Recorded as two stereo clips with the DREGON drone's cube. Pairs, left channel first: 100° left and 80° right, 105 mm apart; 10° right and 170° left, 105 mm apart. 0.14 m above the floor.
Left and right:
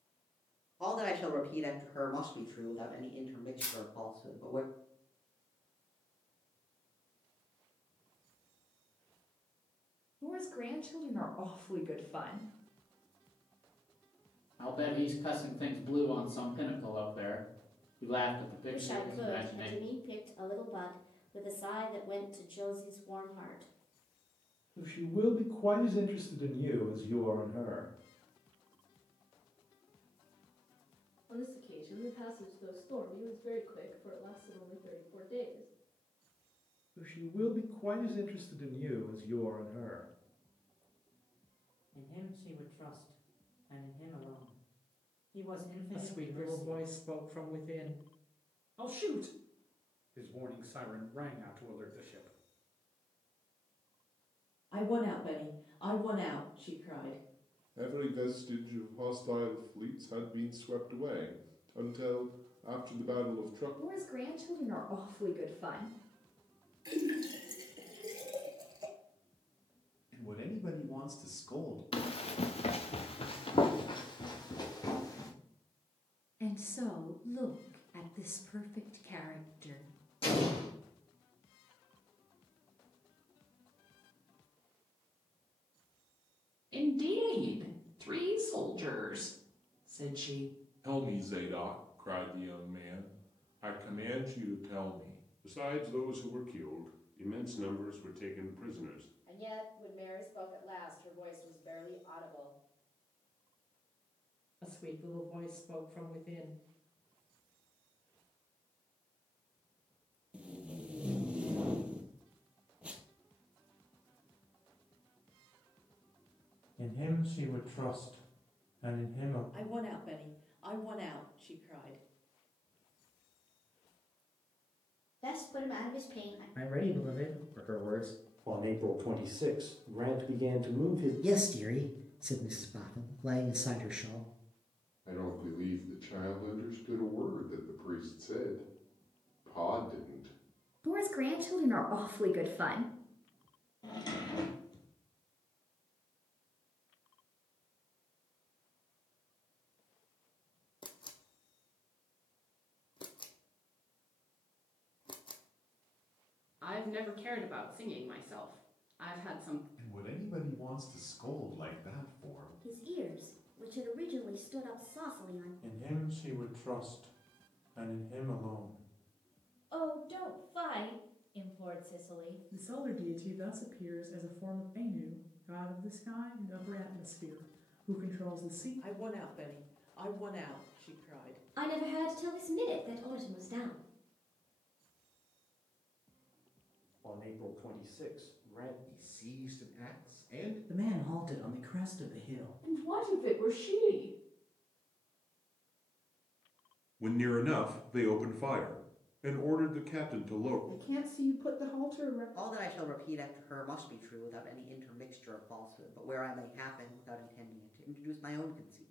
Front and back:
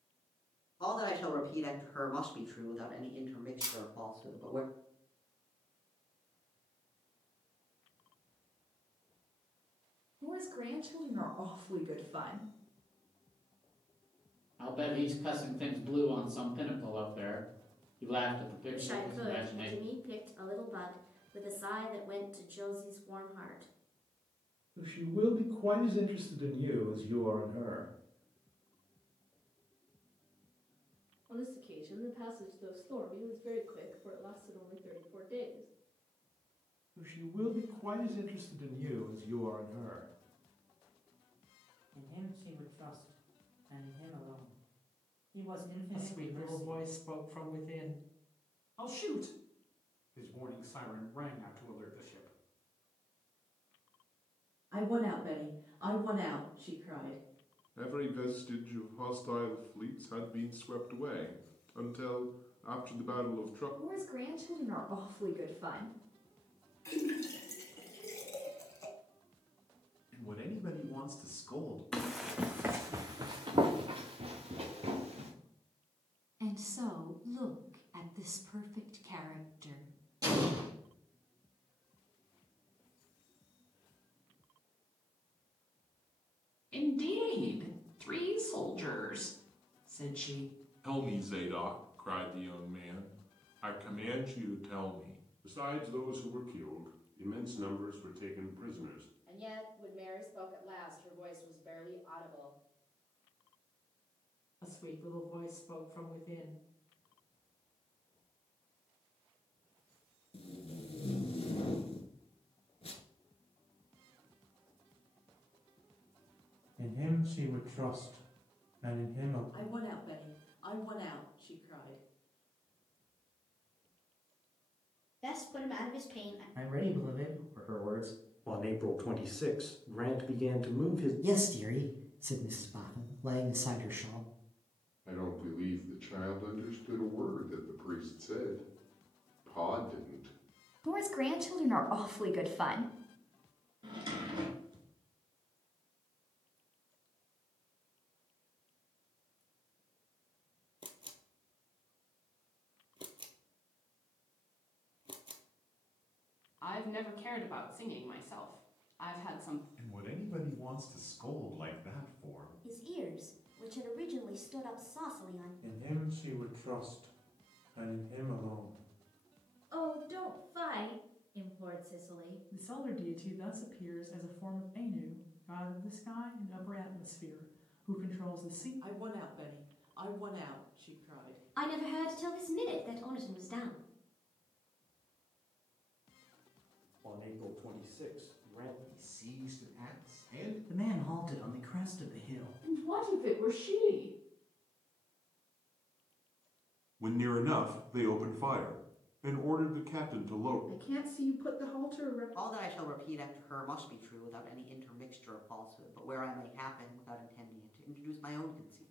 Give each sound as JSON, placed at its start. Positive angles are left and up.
{"t": 0.8, "sound": "a man speaking", "azimuth_deg": 10, "distance_m": 1.9}
{"t": 3.6, "sound": "a camera shutter", "azimuth_deg": 165, "distance_m": 1.9}
{"t": 10.2, "sound": "a woman speaking", "azimuth_deg": 180, "distance_m": 2.0}
{"t": 14.6, "sound": "a man speaking", "azimuth_deg": 85, "distance_m": 4.0}
{"t": 18.7, "sound": "a woman speaking", "azimuth_deg": 100, "distance_m": 1.9}
{"t": 24.8, "sound": "a man speaking", "azimuth_deg": 145, "distance_m": 2.5}
{"t": 31.3, "sound": "a woman speaking", "azimuth_deg": 100, "distance_m": 4.0}
{"t": 37.0, "sound": "a man speaking", "azimuth_deg": 150, "distance_m": 1.5}
{"t": 41.9, "sound": "a man speaking", "azimuth_deg": 120, "distance_m": 4.0}
{"t": 45.9, "sound": "a woman speaking", "azimuth_deg": 45, "distance_m": 1.7}
{"t": 48.8, "sound": "a man speaking", "azimuth_deg": -30, "distance_m": 1.5}
{"t": 54.7, "sound": "a woman speaking", "azimuth_deg": 110, "distance_m": 2.0}
{"t": 57.8, "sound": "a man speaking", "azimuth_deg": -80, "distance_m": 1.5}
{"t": 63.8, "sound": "a woman speaking", "azimuth_deg": -155, "distance_m": 2.0}
{"t": 66.8, "sound": "a splash", "azimuth_deg": -60, "distance_m": 1.2}
{"t": 70.1, "sound": "a man speaking", "azimuth_deg": 50, "distance_m": 1.8}
{"t": 71.9, "sound": "running footsteps", "azimuth_deg": 70, "distance_m": 0.9}
{"t": 76.4, "sound": "a woman speaking", "azimuth_deg": 140, "distance_m": 1.2}
{"t": 80.2, "sound": "an explosion", "azimuth_deg": 120, "distance_m": 4.0}
{"t": 86.7, "sound": "a woman speaking", "azimuth_deg": -85, "distance_m": 2.0}
{"t": 90.8, "sound": "a man speaking", "azimuth_deg": -110, "distance_m": 1.6}
{"t": 95.4, "sound": "a man speaking", "azimuth_deg": -175, "distance_m": 1.9}
{"t": 99.3, "sound": "a woman speaking", "azimuth_deg": 90, "distance_m": 4.0}
{"t": 104.6, "sound": "a woman speaking", "azimuth_deg": 25, "distance_m": 1.6}
{"t": 110.3, "sound": "tape being pulled", "azimuth_deg": 0, "distance_m": 0.9}
{"t": 116.8, "sound": "a man speaking", "azimuth_deg": 115, "distance_m": 2.5}
{"t": 119.5, "sound": "a woman speaking", "azimuth_deg": 15, "distance_m": 1.7}
{"t": 125.2, "sound": "a woman speaking", "azimuth_deg": 75, "distance_m": 3.5}
{"t": 126.5, "sound": "a man speaking", "azimuth_deg": 155, "distance_m": 1.1}
{"t": 128.5, "sound": "a man speaking", "azimuth_deg": -95, "distance_m": 1.8}
{"t": 131.2, "sound": "a man speaking", "azimuth_deg": -150, "distance_m": 1.2}
{"t": 135.1, "sound": "a man speaking", "azimuth_deg": 70, "distance_m": 4.0}
{"t": 140.8, "sound": "a woman speaking", "azimuth_deg": -115, "distance_m": 1.1}
{"t": 143.8, "sound": "a drawer", "azimuth_deg": 135, "distance_m": 1.6}
{"t": 150.8, "sound": "a camera shutter", "azimuth_deg": 135, "distance_m": 0.7}
{"t": 156.6, "sound": "a woman speaking", "azimuth_deg": -25, "distance_m": 1.6}
{"t": 159.8, "sound": "a man speaking", "azimuth_deg": 60, "distance_m": 3.5}
{"t": 162.6, "sound": "a woman speaking", "azimuth_deg": -115, "distance_m": 1.4}
{"t": 165.6, "sound": "a man speaking", "azimuth_deg": -170, "distance_m": 2.5}
{"t": 169.7, "sound": "a woman speaking", "azimuth_deg": 115, "distance_m": 2.5}
{"t": 172.5, "sound": "a woman speaking", "azimuth_deg": -70, "distance_m": 1.8}
{"t": 178.8, "sound": "a woman speaking", "azimuth_deg": 175, "distance_m": 1.5}
{"t": 181.6, "sound": "a woman speaking", "azimuth_deg": -85, "distance_m": 1.8}
{"t": 187.0, "sound": "a man speaking", "azimuth_deg": 150, "distance_m": 3.0}
{"t": 188.9, "sound": "a man speaking", "azimuth_deg": 145, "distance_m": 1.6}
{"t": 190.7, "sound": "a man speaking", "azimuth_deg": -65, "distance_m": 1.7}
{"t": 192.6, "sound": "a woman speaking", "azimuth_deg": 110, "distance_m": 3.5}
{"t": 197.0, "sound": "a man speaking", "azimuth_deg": -165, "distance_m": 1.3}
{"t": 200.7, "sound": "a woman speaking", "azimuth_deg": 60, "distance_m": 2.5}
{"t": 202.3, "sound": "a man speaking", "azimuth_deg": 50, "distance_m": 1.2}